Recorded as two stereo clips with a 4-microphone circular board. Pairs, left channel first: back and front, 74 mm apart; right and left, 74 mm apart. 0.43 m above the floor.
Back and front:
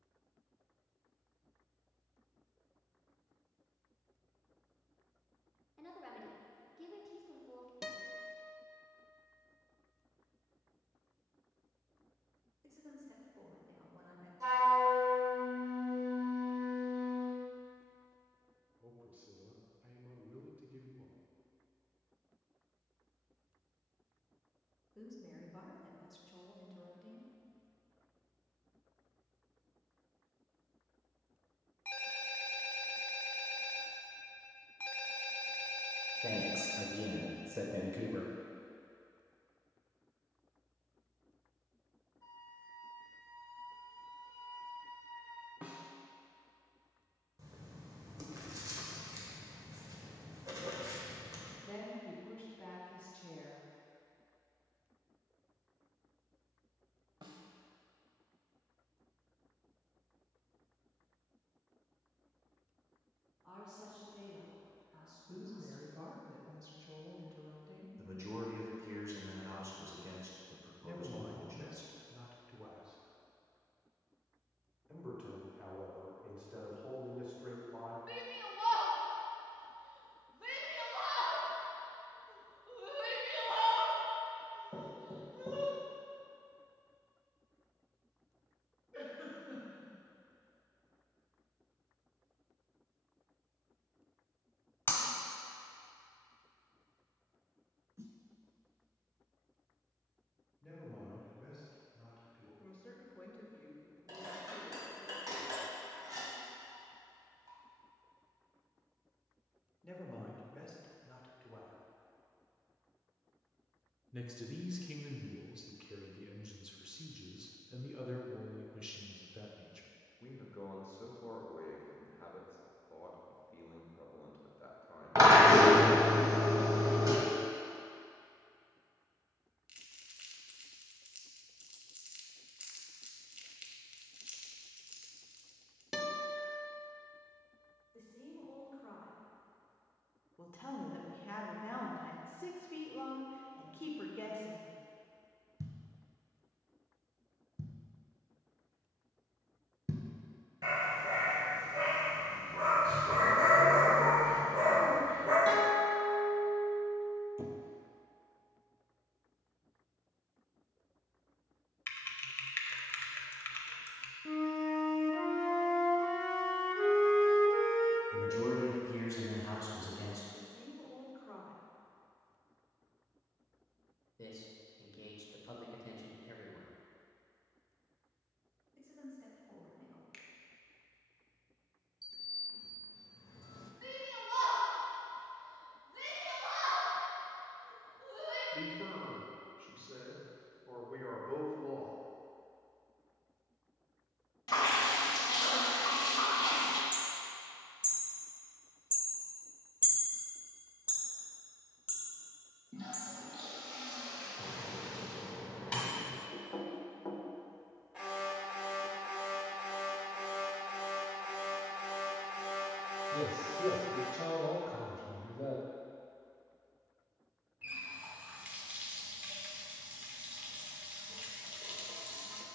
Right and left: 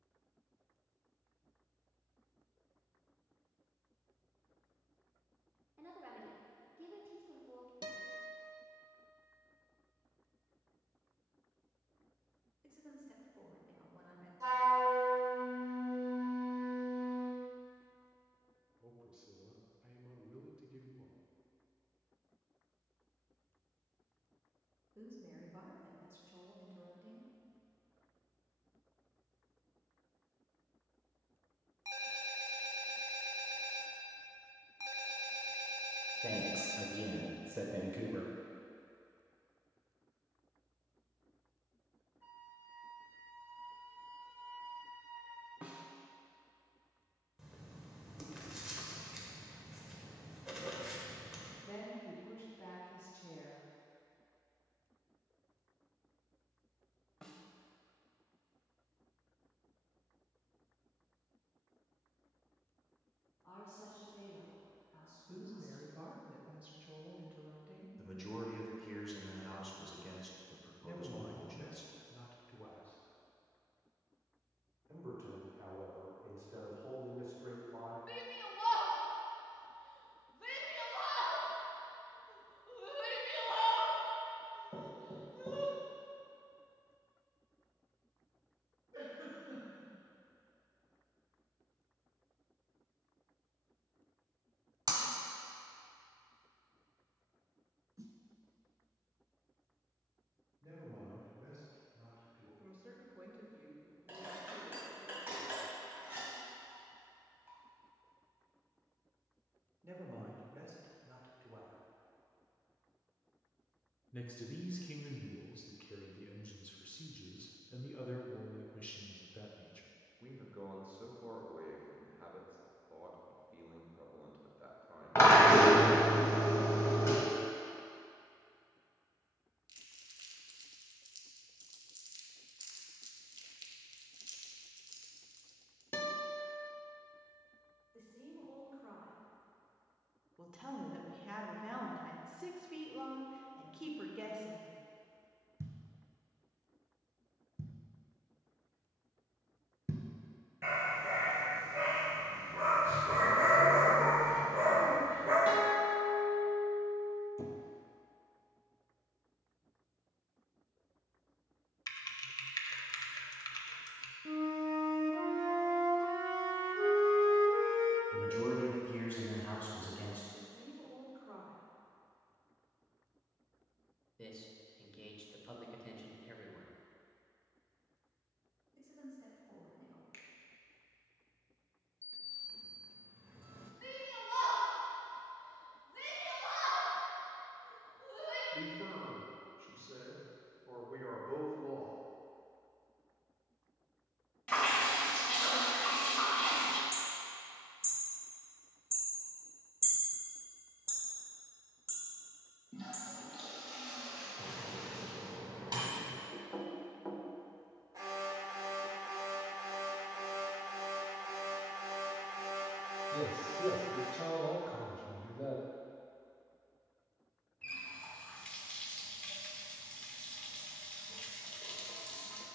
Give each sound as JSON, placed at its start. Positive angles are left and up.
{"t": 5.8, "sound": "a woman speaking", "azimuth_deg": 85, "distance_m": 0.8}
{"t": 7.8, "sound": "a guitar", "azimuth_deg": 85, "distance_m": 0.5}
{"t": 12.6, "sound": "a woman speaking", "azimuth_deg": 20, "distance_m": 1.3}
{"t": 14.4, "sound": "a flute", "azimuth_deg": 40, "distance_m": 2.5}
{"t": 18.8, "sound": "a man speaking", "azimuth_deg": 25, "distance_m": 0.8}
{"t": 24.9, "sound": "a woman speaking", "azimuth_deg": 90, "distance_m": 1.4}
{"t": 31.9, "sound": "a ringtone", "azimuth_deg": 115, "distance_m": 0.8}
{"t": 36.2, "sound": "a man speaking", "azimuth_deg": 40, "distance_m": 1.1}
{"t": 42.2, "sound": "a flute", "azimuth_deg": 150, "distance_m": 1.2}
{"t": 45.6, "sound": "a snare drum", "azimuth_deg": 40, "distance_m": 0.7}
{"t": 47.4, "sound": "writing", "azimuth_deg": 10, "distance_m": 1.2}
{"t": 51.7, "sound": "a woman speaking", "azimuth_deg": -120, "distance_m": 0.9}
{"t": 57.2, "sound": "a snare drum", "azimuth_deg": -10, "distance_m": 0.6}
{"t": 63.4, "sound": "a woman speaking", "azimuth_deg": -70, "distance_m": 1.5}
{"t": 65.3, "sound": "a woman speaking", "azimuth_deg": 20, "distance_m": 1.7}
{"t": 68.0, "sound": "a man speaking", "azimuth_deg": 0, "distance_m": 1.4}
{"t": 70.8, "sound": "a man speaking", "azimuth_deg": -60, "distance_m": 1.1}
{"t": 74.9, "sound": "a man speaking", "azimuth_deg": 70, "distance_m": 1.9}
{"t": 78.1, "sound": "a shout", "azimuth_deg": -40, "distance_m": 1.2}
{"t": 84.7, "sound": "knocking", "azimuth_deg": 50, "distance_m": 1.5}
{"t": 88.9, "sound": "a giggle", "azimuth_deg": 80, "distance_m": 1.8}
{"t": 94.9, "sound": "breaking glass", "azimuth_deg": 115, "distance_m": 1.0}
{"t": 98.0, "sound": "a snare drum", "azimuth_deg": 50, "distance_m": 0.8}
{"t": 100.6, "sound": "a man speaking", "azimuth_deg": 85, "distance_m": 1.5}
{"t": 102.6, "sound": "a woman speaking", "azimuth_deg": 135, "distance_m": 1.1}
{"t": 104.1, "sound": "dishes clattering", "azimuth_deg": 30, "distance_m": 1.6}
{"t": 109.8, "sound": "a man speaking", "azimuth_deg": 110, "distance_m": 1.2}
{"t": 114.1, "sound": "a man speaking", "azimuth_deg": -60, "distance_m": 0.8}
{"t": 120.2, "sound": "a man speaking", "azimuth_deg": 145, "distance_m": 1.0}
{"t": 125.2, "sound": "a drill", "azimuth_deg": -40, "distance_m": 1.5}
{"t": 129.7, "sound": "crumpling", "azimuth_deg": 75, "distance_m": 0.7}
{"t": 135.9, "sound": "a guitar", "azimuth_deg": -80, "distance_m": 0.7}
{"t": 137.9, "sound": "a woman speaking", "azimuth_deg": 135, "distance_m": 1.5}
{"t": 140.4, "sound": "a woman speaking", "azimuth_deg": 160, "distance_m": 0.9}
{"t": 145.6, "sound": "a thud", "azimuth_deg": 40, "distance_m": 0.9}
{"t": 150.6, "sound": "a dog barking", "azimuth_deg": 35, "distance_m": 2.5}
{"t": 155.5, "sound": "a guitar", "azimuth_deg": 20, "distance_m": 2.5}
{"t": 157.4, "sound": "a squeak", "azimuth_deg": -50, "distance_m": 0.7}
{"t": 161.9, "sound": "typing on a keyboard", "azimuth_deg": -120, "distance_m": 0.6}
{"t": 164.2, "sound": "a flute", "azimuth_deg": 100, "distance_m": 0.7}
{"t": 168.1, "sound": "a man speaking", "azimuth_deg": -150, "distance_m": 1.7}
{"t": 170.3, "sound": "a woman speaking", "azimuth_deg": 105, "distance_m": 1.6}
{"t": 174.2, "sound": "a man speaking", "azimuth_deg": -165, "distance_m": 1.1}
{"t": 178.8, "sound": "a woman speaking", "azimuth_deg": 55, "distance_m": 2.0}
{"t": 180.1, "sound": "a finger snap", "azimuth_deg": -105, "distance_m": 0.8}
{"t": 182.0, "sound": "a sliding door", "azimuth_deg": 150, "distance_m": 0.6}
{"t": 183.8, "sound": "a shout", "azimuth_deg": -35, "distance_m": 2.5}
{"t": 188.5, "sound": "a man speaking", "azimuth_deg": 55, "distance_m": 1.3}
{"t": 194.5, "sound": "dripping", "azimuth_deg": -160, "distance_m": 1.3}
{"t": 196.9, "sound": "hammering", "azimuth_deg": 65, "distance_m": 1.0}
{"t": 202.7, "sound": "a toilet flushing", "azimuth_deg": 0, "distance_m": 2.5}
{"t": 204.4, "sound": "a microwave", "azimuth_deg": 105, "distance_m": 1.6}
{"t": 206.3, "sound": "knocking", "azimuth_deg": -170, "distance_m": 0.8}
{"t": 207.9, "sound": "an alarm", "azimuth_deg": 75, "distance_m": 1.7}
{"t": 213.1, "sound": "a man speaking", "azimuth_deg": -160, "distance_m": 2.0}
{"t": 217.6, "sound": "a running tap", "azimuth_deg": -40, "distance_m": 0.7}